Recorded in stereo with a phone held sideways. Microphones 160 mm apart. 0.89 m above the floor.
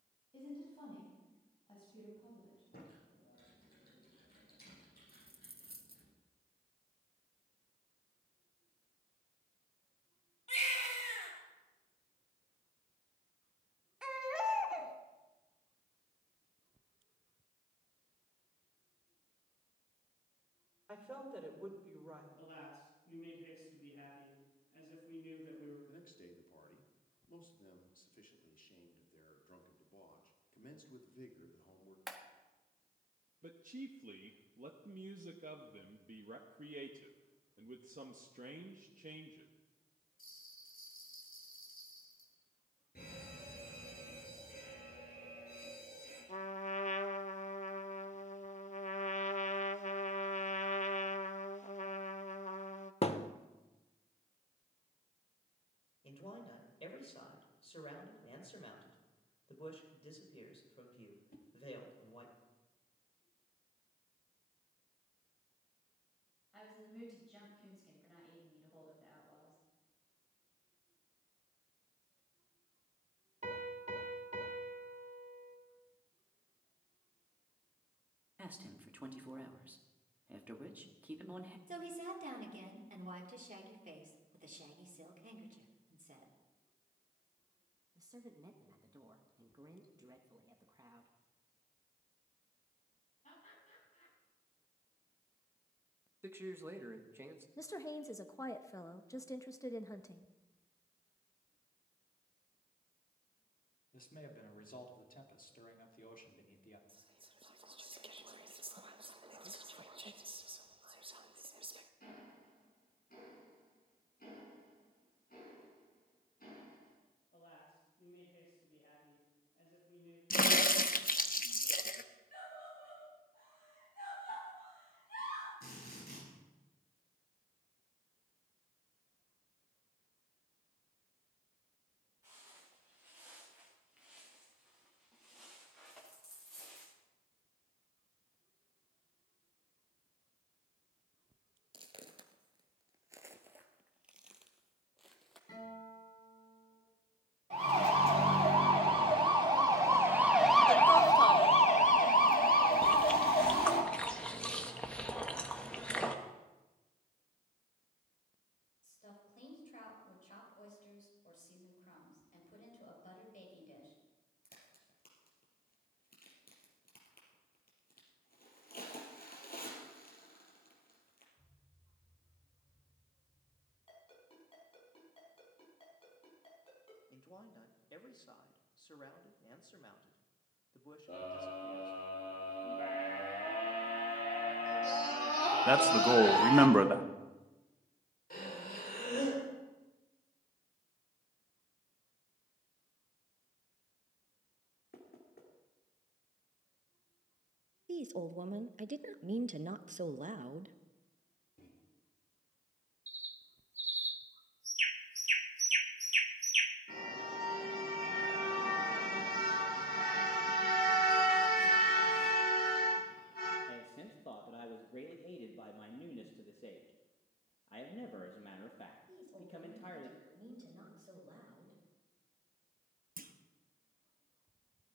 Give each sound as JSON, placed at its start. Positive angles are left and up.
{"t": 0.3, "sound": "a woman speaking", "side_deg": 35, "distance_m": 5.0}
{"t": 2.7, "sound": "typing on a keyboard", "side_deg": 75, "distance_m": 8.0}
{"t": 5.1, "sound": "a dropped coin", "side_deg": -75, "distance_m": 1.4}
{"t": 10.5, "sound": "a baby crying", "side_deg": 45, "distance_m": 3.0}
{"t": 14.0, "sound": "a baby crying", "side_deg": -5, "distance_m": 1.6}
{"t": 20.9, "sound": "a woman speaking", "side_deg": -10, "distance_m": 3.5}
{"t": 22.4, "sound": "a man speaking", "side_deg": 85, "distance_m": 8.0}
{"t": 25.9, "sound": "a man speaking", "side_deg": 60, "distance_m": 1.9}
{"t": 32.1, "sound": "a clap", "side_deg": 0, "distance_m": 1.4}
{"t": 33.4, "sound": "a man speaking", "side_deg": -55, "distance_m": 0.9}
{"t": 40.2, "sound": "a bell", "side_deg": 65, "distance_m": 3.0}
{"t": 43.0, "sound": "an alarm", "side_deg": 70, "distance_m": 9.0}
{"t": 46.3, "sound": "a trumpet", "side_deg": 50, "distance_m": 0.5}
{"t": 53.0, "sound": "a thud", "side_deg": 40, "distance_m": 0.6}
{"t": 56.0, "sound": "a man speaking", "side_deg": 40, "distance_m": 3.0}
{"t": 61.3, "sound": "a whoosh", "side_deg": 65, "distance_m": 1.6}
{"t": 66.5, "sound": "a woman speaking", "side_deg": 0, "distance_m": 5.5}
{"t": 73.4, "sound": "a piano", "side_deg": -50, "distance_m": 2.5}
{"t": 78.4, "sound": "a man speaking", "side_deg": -10, "distance_m": 1.5}
{"t": 81.7, "sound": "a woman speaking", "side_deg": -55, "distance_m": 2.5}
{"t": 88.0, "sound": "a woman speaking", "side_deg": -20, "distance_m": 1.2}
{"t": 93.2, "sound": "laughter", "side_deg": 50, "distance_m": 8.0}
{"t": 96.2, "sound": "a man speaking", "side_deg": -15, "distance_m": 1.2}
{"t": 97.6, "sound": "a woman speaking", "side_deg": 20, "distance_m": 0.7}
{"t": 103.9, "sound": "a man speaking", "side_deg": 60, "distance_m": 1.9}
{"t": 106.9, "sound": "whispering", "side_deg": -35, "distance_m": 0.5}
{"t": 112.0, "sound": "ticking", "side_deg": 70, "distance_m": 5.0}
{"t": 117.3, "sound": "a man speaking", "side_deg": 80, "distance_m": 3.5}
{"t": 120.3, "sound": "a crack", "side_deg": 65, "distance_m": 0.7}
{"t": 122.3, "sound": "a scream", "side_deg": 65, "distance_m": 5.0}
{"t": 125.6, "sound": "a drill", "side_deg": 80, "distance_m": 8.5}
{"t": 132.2, "sound": "footsteps", "side_deg": -20, "distance_m": 6.5}
{"t": 135.8, "sound": "a dropped coin", "side_deg": 90, "distance_m": 9.0}
{"t": 141.7, "sound": "footsteps", "side_deg": -35, "distance_m": 1.0}
{"t": 145.5, "sound": "a guitar", "side_deg": 25, "distance_m": 5.5}
{"t": 147.5, "sound": "a siren", "side_deg": -45, "distance_m": 2.5}
{"t": 152.8, "sound": "chewing", "side_deg": 5, "distance_m": 1.1}
{"t": 158.8, "sound": "a woman speaking", "side_deg": 55, "distance_m": 4.0}
{"t": 164.4, "sound": "a crack", "side_deg": 65, "distance_m": 3.5}
{"t": 171.4, "sound": "an explosion", "side_deg": 30, "distance_m": 6.0}
{"t": 173.9, "sound": "a ringtone", "side_deg": 35, "distance_m": 5.0}
{"t": 177.1, "sound": "a man speaking", "side_deg": 25, "distance_m": 1.4}
{"t": 181.1, "sound": "a scream", "side_deg": 50, "distance_m": 2.5}
{"t": 185.7, "sound": "a man speaking", "side_deg": -10, "distance_m": 0.8}
{"t": 188.3, "sound": "breathing", "side_deg": 70, "distance_m": 3.0}
{"t": 194.9, "sound": "knocking", "side_deg": 70, "distance_m": 2.0}
{"t": 197.9, "sound": "a woman speaking", "side_deg": -50, "distance_m": 0.5}
{"t": 201.6, "sound": "a microwave", "side_deg": 65, "distance_m": 3.0}
{"t": 203.1, "sound": "a bird", "side_deg": -45, "distance_m": 0.7}
{"t": 206.9, "sound": "a car horn", "side_deg": 85, "distance_m": 6.5}
{"t": 213.7, "sound": "a man speaking", "side_deg": 40, "distance_m": 1.1}
{"t": 219.1, "sound": "a woman speaking", "side_deg": -25, "distance_m": 5.0}
{"t": 223.2, "sound": "a clunk", "side_deg": -60, "distance_m": 0.9}